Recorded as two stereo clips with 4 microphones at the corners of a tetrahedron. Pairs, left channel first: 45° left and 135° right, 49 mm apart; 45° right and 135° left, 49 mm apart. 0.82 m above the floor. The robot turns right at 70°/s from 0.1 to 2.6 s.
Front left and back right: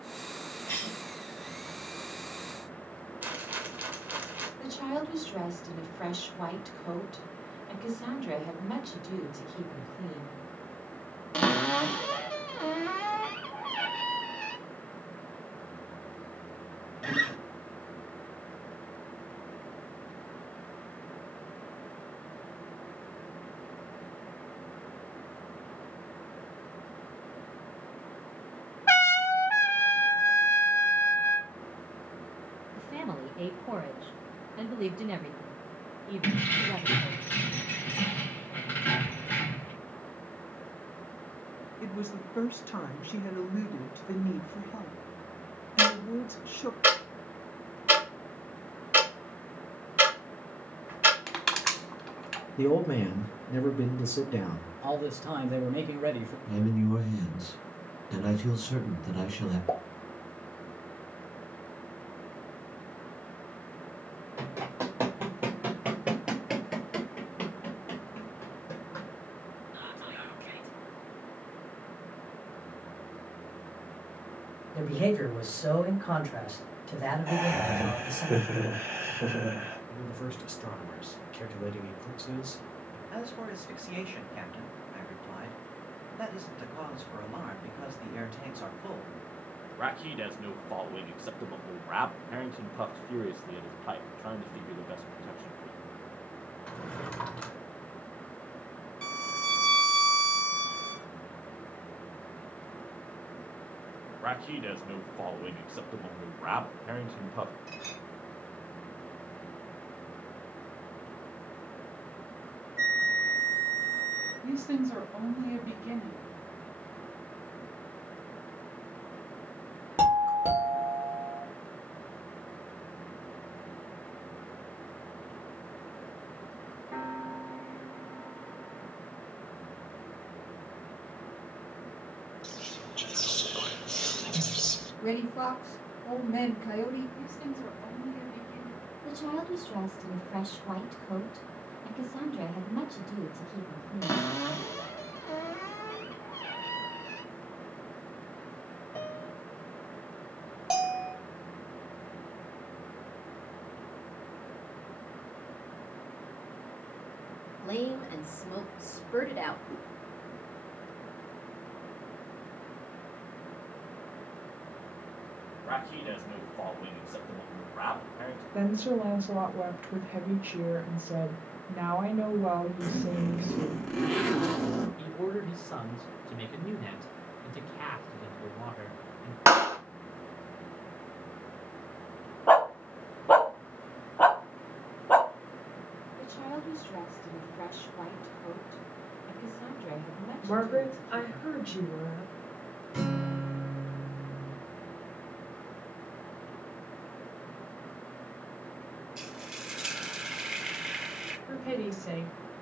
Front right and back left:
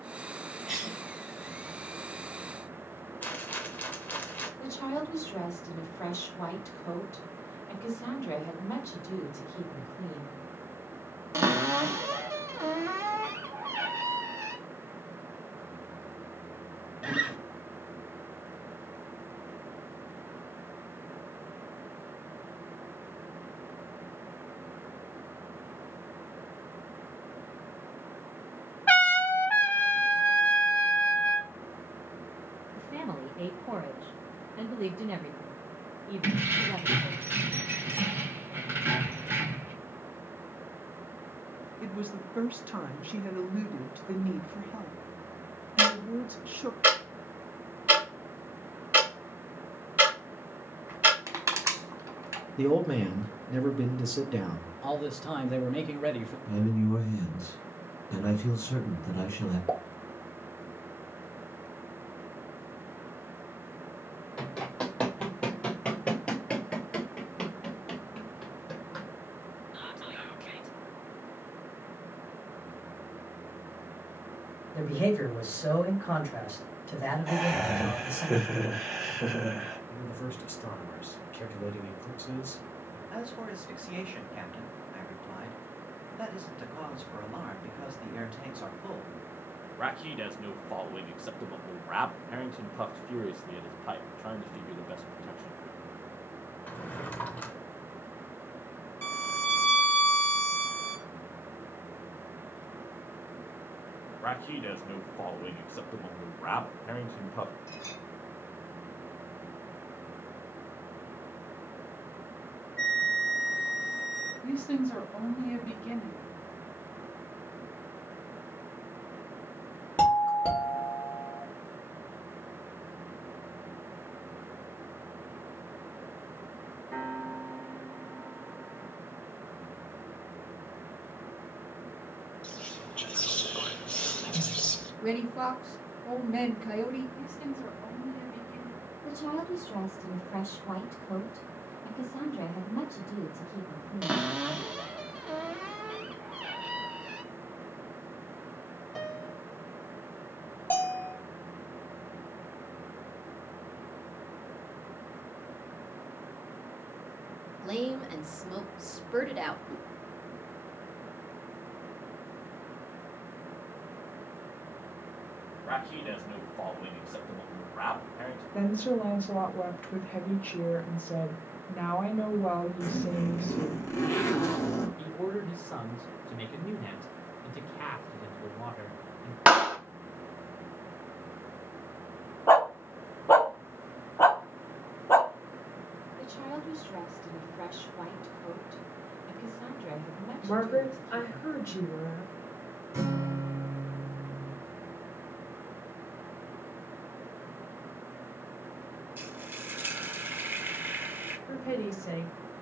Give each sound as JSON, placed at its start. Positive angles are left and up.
{"t": 0.7, "sound": "a cough", "azimuth_deg": 55, "distance_m": 1.2}
{"t": 3.2, "sound": "a rattle", "azimuth_deg": -90, "distance_m": 0.7}
{"t": 4.6, "sound": "a woman speaking", "azimuth_deg": -45, "distance_m": 2.0}
{"t": 11.3, "sound": "a cupboard door", "azimuth_deg": 115, "distance_m": 0.7}
{"t": 17.0, "sound": "a guitar", "azimuth_deg": 100, "distance_m": 0.5}
{"t": 28.9, "sound": "a trumpet", "azimuth_deg": 10, "distance_m": 0.5}
{"t": 32.8, "sound": "a man speaking", "azimuth_deg": 165, "distance_m": 0.5}
{"t": 36.2, "sound": "keys jangling", "azimuth_deg": 95, "distance_m": 0.9}
{"t": 41.8, "sound": "a woman speaking", "azimuth_deg": 80, "distance_m": 0.7}
{"t": 45.8, "sound": "ticking", "azimuth_deg": 180, "distance_m": 1.0}
{"t": 51.3, "sound": "crushing", "azimuth_deg": 130, "distance_m": 1.2}
{"t": 52.6, "sound": "a man speaking", "azimuth_deg": 45, "distance_m": 0.7}
{"t": 54.8, "sound": "a man speaking", "azimuth_deg": -125, "distance_m": 1.0}
{"t": 56.5, "sound": "a man speaking", "azimuth_deg": -45, "distance_m": 2.0}
{"t": 59.7, "sound": "a pop", "azimuth_deg": 65, "distance_m": 0.9}
{"t": 64.4, "sound": "running footsteps", "azimuth_deg": -120, "distance_m": 1.7}
{"t": 69.7, "sound": "whispering", "azimuth_deg": -160, "distance_m": 0.6}
{"t": 74.7, "sound": "a man speaking", "azimuth_deg": -20, "distance_m": 1.7}
{"t": 77.3, "sound": "laughter", "azimuth_deg": -140, "distance_m": 1.4}
{"t": 79.9, "sound": "a man speaking", "azimuth_deg": -20, "distance_m": 1.1}
{"t": 83.1, "sound": "a man speaking", "azimuth_deg": 180, "distance_m": 1.2}
{"t": 89.8, "sound": "a man speaking", "azimuth_deg": -175, "distance_m": 0.6}
{"t": 96.7, "sound": "a drawer", "azimuth_deg": -10, "distance_m": 0.6}
{"t": 99.0, "sound": "a violin", "azimuth_deg": -20, "distance_m": 1.4}
{"t": 104.2, "sound": "a man speaking", "azimuth_deg": -80, "distance_m": 0.7}
{"t": 107.7, "sound": "a clink", "azimuth_deg": -45, "distance_m": 1.9}
{"t": 112.8, "sound": "a flute", "azimuth_deg": -120, "distance_m": 1.7}
{"t": 114.4, "sound": "a woman speaking", "azimuth_deg": -100, "distance_m": 1.5}
{"t": 120.0, "sound": "a doorbell", "azimuth_deg": -105, "distance_m": 1.9}
{"t": 126.9, "sound": "a piano", "azimuth_deg": -105, "distance_m": 1.6}
{"t": 132.4, "sound": "whispering", "azimuth_deg": -20, "distance_m": 0.6}
{"t": 135.0, "sound": "a woman speaking", "azimuth_deg": 50, "distance_m": 0.9}
{"t": 137.2, "sound": "a woman speaking", "azimuth_deg": -10, "distance_m": 1.4}
{"t": 139.1, "sound": "a woman speaking", "azimuth_deg": -50, "distance_m": 1.0}
{"t": 144.0, "sound": "a cupboard door", "azimuth_deg": 60, "distance_m": 0.8}
{"t": 148.9, "sound": "a piano", "azimuth_deg": 40, "distance_m": 0.8}
{"t": 150.7, "sound": "a bell", "azimuth_deg": -65, "distance_m": 0.7}
{"t": 157.6, "sound": "a woman speaking", "azimuth_deg": 55, "distance_m": 0.8}
{"t": 159.7, "sound": "a whoosh", "azimuth_deg": 45, "distance_m": 1.4}
{"t": 165.7, "sound": "a man speaking", "azimuth_deg": 10, "distance_m": 1.5}
{"t": 168.5, "sound": "a woman speaking", "azimuth_deg": -95, "distance_m": 0.8}
{"t": 172.8, "sound": "a zipper", "azimuth_deg": -40, "distance_m": 1.2}
{"t": 175.0, "sound": "a man speaking", "azimuth_deg": -15, "distance_m": 1.0}
{"t": 179.5, "sound": "a clap", "azimuth_deg": -160, "distance_m": 0.9}
{"t": 182.5, "sound": "a dog barking", "azimuth_deg": -10, "distance_m": 0.7}
{"t": 186.2, "sound": "a woman speaking", "azimuth_deg": 65, "distance_m": 1.2}
{"t": 190.4, "sound": "a woman speaking", "azimuth_deg": -35, "distance_m": 1.5}
{"t": 192.9, "sound": "a guitar", "azimuth_deg": 150, "distance_m": 1.2}
{"t": 199.2, "sound": "frying", "azimuth_deg": 150, "distance_m": 0.5}
{"t": 201.5, "sound": "a woman speaking", "azimuth_deg": -50, "distance_m": 2.0}